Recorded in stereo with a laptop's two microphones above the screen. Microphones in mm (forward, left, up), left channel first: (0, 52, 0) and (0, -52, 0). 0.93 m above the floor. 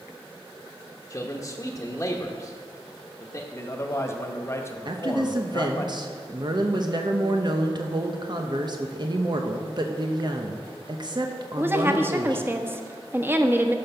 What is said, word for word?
Children sweeten labors. Otherwise, one would write to After this event, Merlin was never more known to hold converse with any mortal but Viviane, except on It was a happy circumstance, an animated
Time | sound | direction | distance
1.1 | a man speaking | 25° left (ahead or behind) | 1.0 m
3.5 | a man speaking | 25° left (ahead or behind) | 1.3 m
4.8 | a woman speaking | 45° right (ahead or behind) | 0.7 m
11.6 | a woman speaking | 20° right (ahead or behind) | 1.1 m